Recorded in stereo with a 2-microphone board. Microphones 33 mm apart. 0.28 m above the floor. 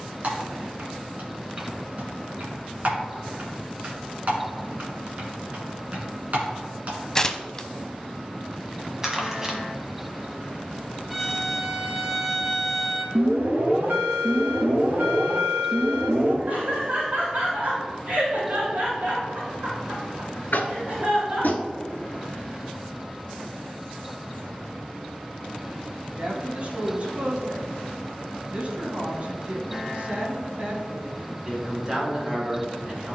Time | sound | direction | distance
0.2 | typing on a keyboard | 55° right (ahead or behind) | 2 m
7.2 | tearing paper | 15° left (ahead or behind) | 0.5 m
9.0 | crumpling | 20° right (ahead or behind) | 1.5 m
11.1 | a violin | 5° right (ahead or behind) | 1.0 m
13.2 | an alarm | 75° right (ahead or behind) | 2.5 m
16.5 | laughter | 45° right (ahead or behind) | 3 m
20.5 | tapping | 75° left (ahead or behind) | 1.0 m
26.0 | a woman speaking | 45° right (ahead or behind) | 1.9 m
31.4 | a man speaking | 15° right (ahead or behind) | 2.5 m